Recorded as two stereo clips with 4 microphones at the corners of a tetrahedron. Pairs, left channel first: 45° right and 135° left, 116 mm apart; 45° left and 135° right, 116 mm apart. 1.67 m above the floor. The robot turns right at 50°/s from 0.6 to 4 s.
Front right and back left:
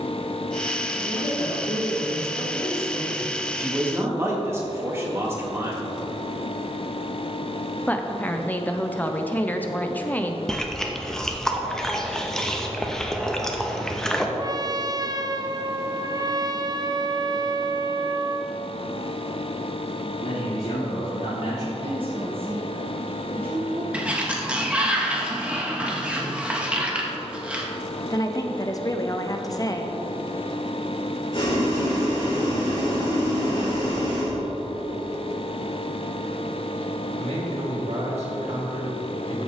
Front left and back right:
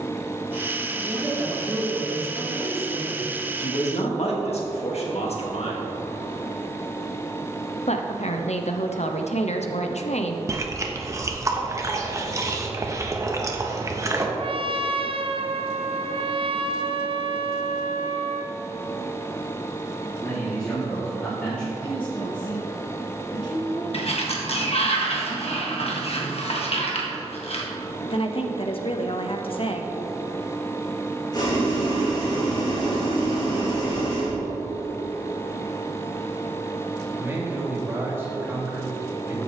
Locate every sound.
0.9 s a woman speaking: 80° right, 3.5 m; by 3.2 s 30° left, 3.5 m
3.6 s a man speaking: 50° left, 2 m; by 5.8 s 70° left, 2 m
7.9 s a woman speaking: 30° left, 0.8 m
10.5 s chewing: 125° right, 0.9 m
14.4 s a trumpet: 170° right, 0.5 m
20.2 s a man speaking: 35° right, 3 m
21.8 s a woman speaking: 95° left, 1.8 m
23.9 s a sliding door: 55° left, 1.5 m
28.1 s a woman speaking: 15° left, 0.8 m
31.3 s boiling: 5° right, 3.5 m
37.2 s a man speaking: 155° left, 2.5 m